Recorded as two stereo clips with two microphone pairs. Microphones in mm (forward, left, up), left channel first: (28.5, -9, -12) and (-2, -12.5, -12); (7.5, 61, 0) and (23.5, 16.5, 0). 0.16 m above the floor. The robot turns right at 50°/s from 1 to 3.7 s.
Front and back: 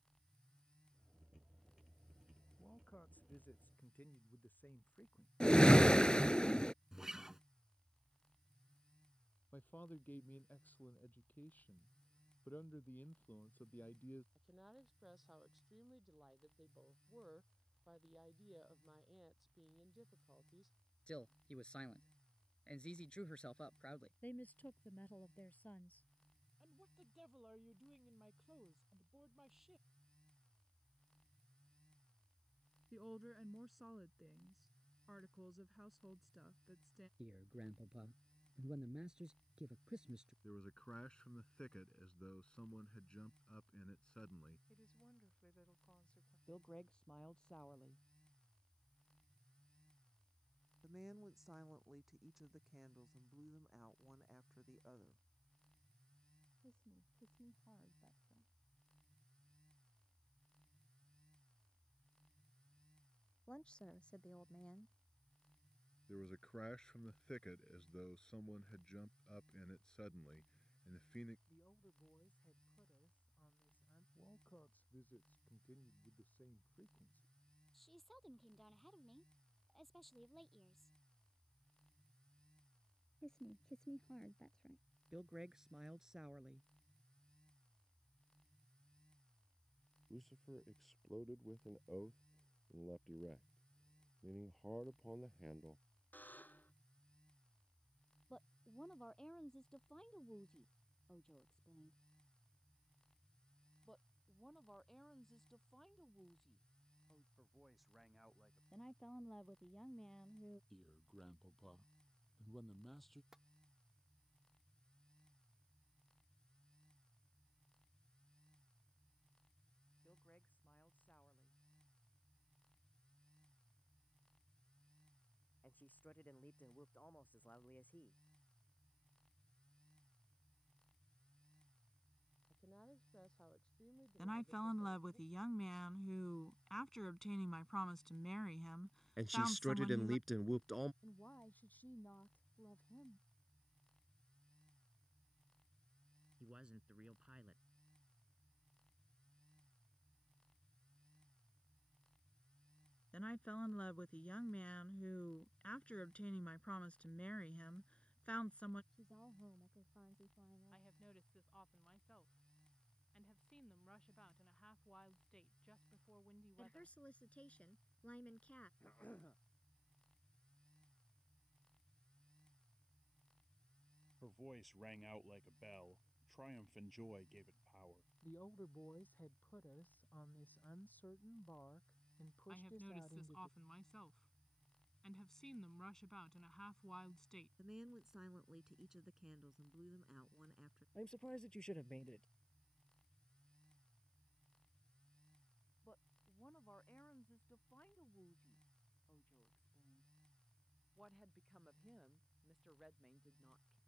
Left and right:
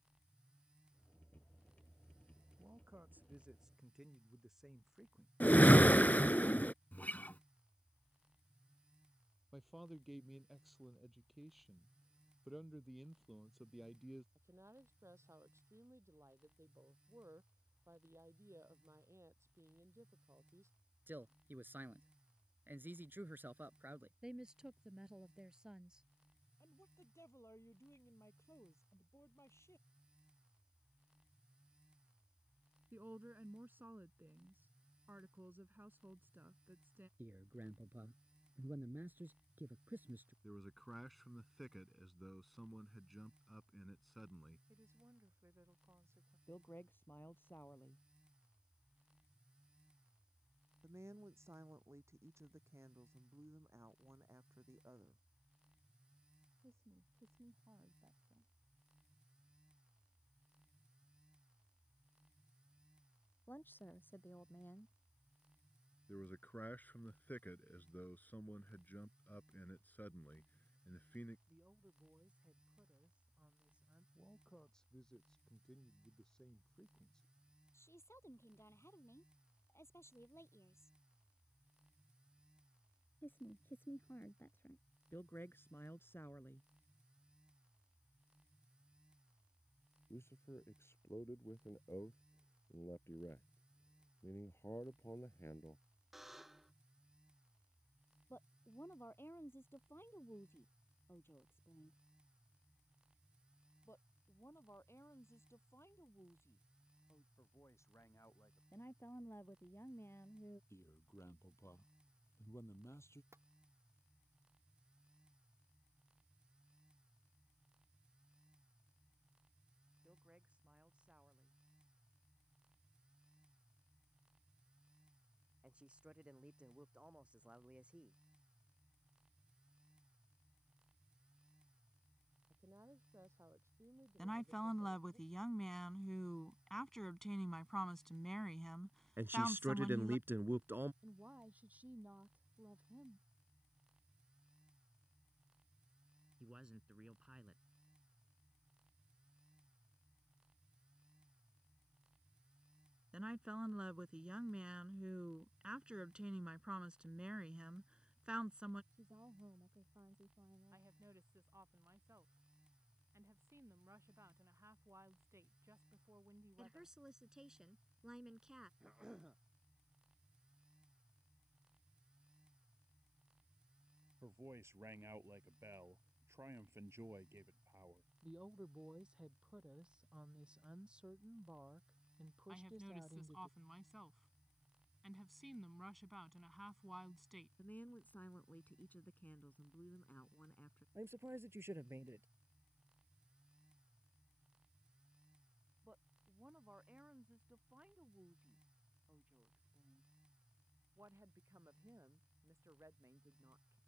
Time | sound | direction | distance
2.6 | a man speaking | 40° right | ?
5.4 | a whoosh | 65° left | ?
6.9 | a guitar | 130° left | ?
9.5 | a man speaking | 20° left | ?
14.3 | a woman speaking | 85° right | ?
21.1 | a man speaking | 35° right | ?
24.2 | a woman speaking | 5° left | ?
26.6 | a woman speaking | 115° left | ?
32.9 | a woman speaking | 80° right | ?
37.2 | a man speaking | 105° right | ?
40.4 | a man speaking | 25° left | ?
44.7 | a woman speaking | 40° right | ?
46.5 | a man speaking | 70° left | ?
50.8 | a woman speaking | 85° right | ?
56.6 | a woman speaking | 45° right | ?
63.5 | a woman speaking | 65° left | ?
66.1 | a man speaking | 70° left | ?
71.5 | a woman speaking | 5° right | ?
74.2 | a man speaking | 35° left | ?
77.7 | a woman speaking | 95° left | ?
83.2 | a woman speaking | 80° left | ?
85.1 | a man speaking | 125° left | ?
90.1 | a man speaking | 100° left | ?
96.1 | a buzzer | 15° left | ?
98.3 | a woman speaking | 80° left | ?
103.8 | a woman speaking | 95° left | ?
107.4 | a man speaking | 105° left | ?
108.7 | a woman speaking | 85° left | ?
110.7 | a man speaking | 95° left | ?
113.3 | tapping | 85° right | ?
120.0 | a man speaking | straight ahead | ?
125.6 | a man speaking | straight ahead | ?
132.5 | a woman speaking | 45° right | ?
134.2 | a woman speaking | 55° left | ?
139.2 | a man speaking | 80° right | ?
141.0 | a woman speaking | 10° right | ?
146.4 | a man speaking | 130° right | ?
153.1 | a woman speaking | 5° right | ?
158.9 | a woman speaking | 75° right | ?
160.7 | a woman speaking | 50° right | ?
166.6 | a woman speaking | 5° left | ?
168.8 | a cough | 5° left | ?
174.2 | a man speaking | 75° right | ?
178.2 | a woman speaking | 5° left | ?
182.5 | a woman speaking | 30° left | ?
187.6 | a woman speaking | 130° left | ?
190.9 | a man speaking | 45° right | ?
195.8 | a woman speaking | 5° right | ?
201.0 | a woman speaking | 75° right | ?